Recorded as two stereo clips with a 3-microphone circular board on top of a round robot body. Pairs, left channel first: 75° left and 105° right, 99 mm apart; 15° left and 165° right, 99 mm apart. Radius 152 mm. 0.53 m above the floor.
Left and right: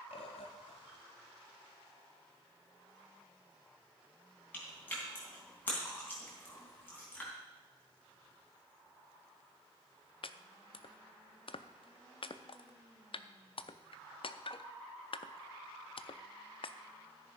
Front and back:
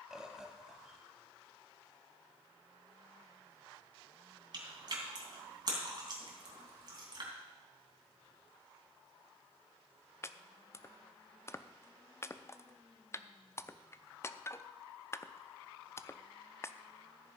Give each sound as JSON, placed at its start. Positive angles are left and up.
{"t": 0.1, "sound": "a bird", "azimuth_deg": 110, "distance_m": 0.6}
{"t": 4.5, "sound": "chewing", "azimuth_deg": 150, "distance_m": 3.0}
{"t": 10.2, "sound": "chopping", "azimuth_deg": 75, "distance_m": 0.6}